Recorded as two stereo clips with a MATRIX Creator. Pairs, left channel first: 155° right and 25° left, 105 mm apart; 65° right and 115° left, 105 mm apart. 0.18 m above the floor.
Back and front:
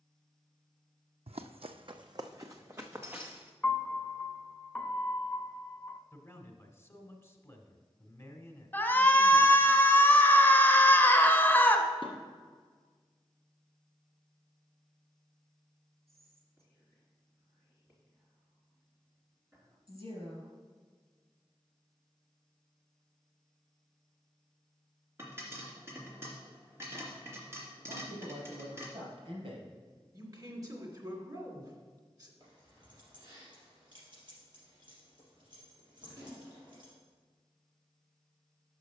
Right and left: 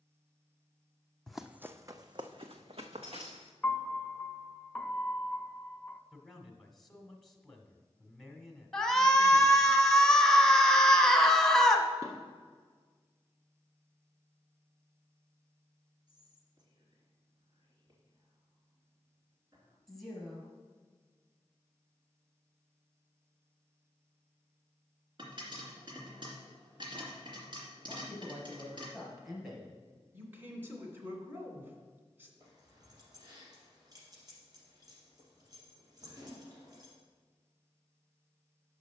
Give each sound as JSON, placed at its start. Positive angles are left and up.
{"t": 1.3, "sound": "running footsteps", "azimuth_deg": 20, "distance_m": 0.5}
{"t": 3.6, "sound": "a piano", "azimuth_deg": -120, "distance_m": 0.7}
{"t": 6.1, "sound": "a man speaking", "azimuth_deg": -155, "distance_m": 1.2}
{"t": 8.7, "sound": "a shout", "azimuth_deg": -145, "distance_m": 1.0}
{"t": 12.0, "sound": "dishes clattering", "azimuth_deg": 60, "distance_m": 2.0}
{"t": 16.1, "sound": "whispering", "azimuth_deg": 80, "distance_m": 3.0}
{"t": 19.9, "sound": "a woman speaking", "azimuth_deg": 20, "distance_m": 3.5}
{"t": 25.2, "sound": "a pop", "azimuth_deg": 85, "distance_m": 2.5}
{"t": 27.9, "sound": "a man speaking", "azimuth_deg": 20, "distance_m": 3.5}
{"t": 30.1, "sound": "a man speaking", "azimuth_deg": 50, "distance_m": 2.5}
{"t": 32.4, "sound": "keys jangling", "azimuth_deg": 60, "distance_m": 3.5}